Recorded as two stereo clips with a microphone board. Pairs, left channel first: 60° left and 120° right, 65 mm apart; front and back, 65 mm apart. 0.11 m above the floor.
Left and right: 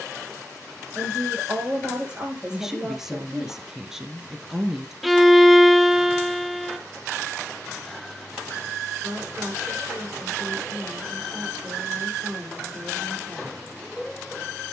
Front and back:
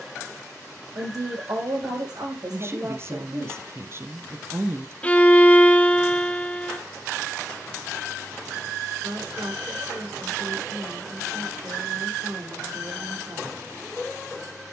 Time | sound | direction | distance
0.9 | a woman speaking | 160° left | 7 m
2.5 | a woman speaking | 160° left | 1.4 m
5.0 | a violin | 35° right | 0.6 m
9.0 | a woman speaking | 155° right | 5.5 m